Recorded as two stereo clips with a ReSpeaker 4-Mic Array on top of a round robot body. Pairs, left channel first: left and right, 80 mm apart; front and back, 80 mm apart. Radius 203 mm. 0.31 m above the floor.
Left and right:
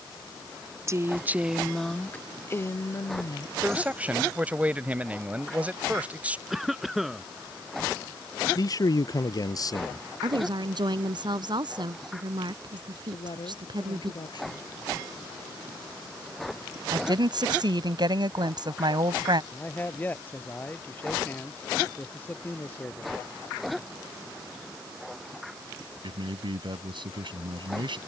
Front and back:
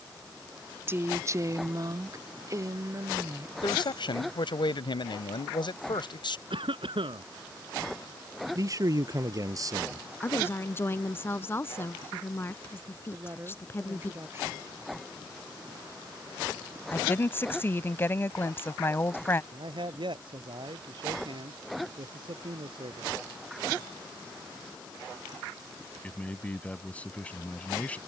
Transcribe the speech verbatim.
D J Monk in the mix. The reception which awaited him in England was at first Be sure you come again soon. Others are enjoying themselves also, he remarked as the feet touched the pedal beat. I didn't succeed in getting a glimpse of my old friend. I have yet, says I, to shake hands with the funeral service. It may be that was sufficient imagination.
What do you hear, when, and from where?
0.9 s a woman speaking: 130° right; by 4.1 s 120° left
3.6 s a man speaking: 15° right
6.5 s a cough: 175° right
8.6 s a man speaking: 135° left
10.2 s a woman speaking: 60° right
13.1 s a woman speaking: 120° left
16.9 s a woman speaking: 60° right
19.5 s a man speaking: 160° left
26.0 s a man speaking: 75° right